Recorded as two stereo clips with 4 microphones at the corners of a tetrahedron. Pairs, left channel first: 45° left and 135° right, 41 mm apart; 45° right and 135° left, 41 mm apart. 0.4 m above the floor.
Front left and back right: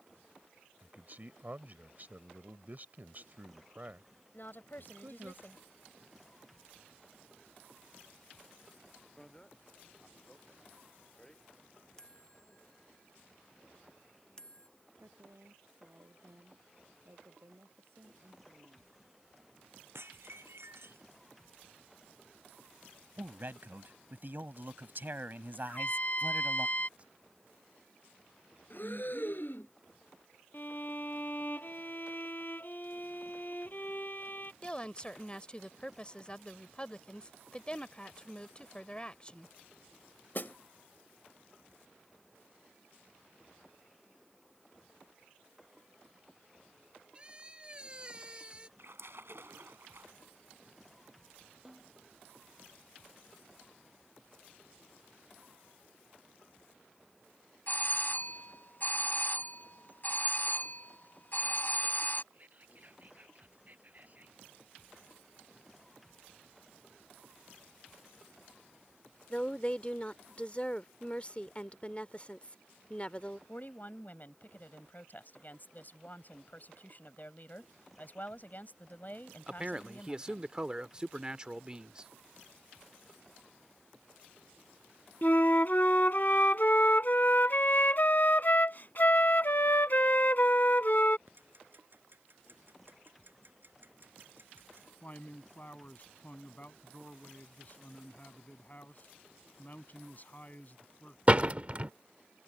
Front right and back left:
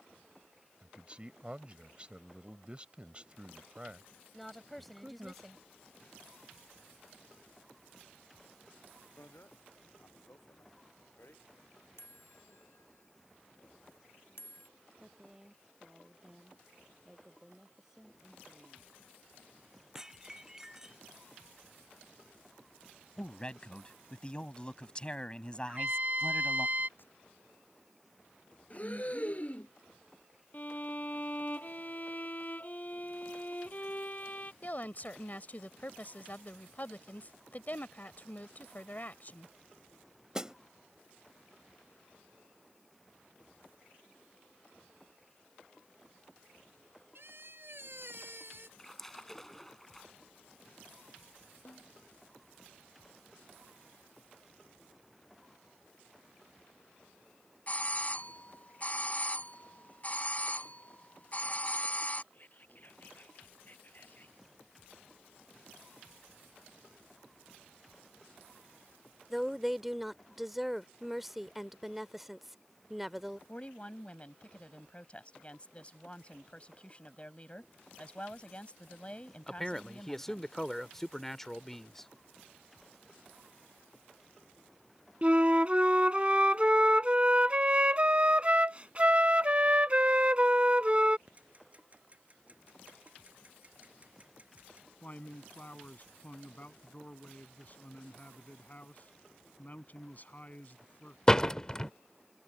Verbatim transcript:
I could see objects at a little distance through the crack. Not a personage is missing. Redcoat, with the old look of terror in his eyes, fluttered along. Still uncertain as to the purposes of the Republicans, the Democrats were moved to further action. Though they do not deserve mercy and beneficence, nevertheless. forty-one women picketed in protest against this wanton persecution of their leader, as well as against the delay in passing. Apparently, he assumed the color of supernatural beings. Flaming flowers hung about the doorway of this uninhabited house, mounting as high as the clerk.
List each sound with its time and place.
0.8 s a man speaking: 170° right
4.3 s a woman speaking: 40° left
9.2 s a bicycle bell: 30° right
15.0 s a woman speaking: 150° right
19.9 s dishes clattering: 150° right
23.2 s a man speaking: 105° right
25.7 s a trumpet: 90° left
27.0 s tapping: 80° right
28.7 s breathing: 10° left
30.5 s a violin: 5° left
34.6 s a woman speaking: 15° right
40.4 s a snare drum: 65° left
47.1 s a squeak: 160° left
48.8 s a splash: 125° right
51.6 s a snare drum: 60° right
57.7 s a doorbell: 5° left
62.3 s whispering: 90° right
69.3 s a woman speaking: 55° left
73.5 s a woman speaking: 10° left
79.5 s a man speaking: 105° right
85.2 s a flute: 80° left
91.3 s ticking: 170° right
95.0 s a man speaking: straight ahead
101.3 s a door slam: 105° right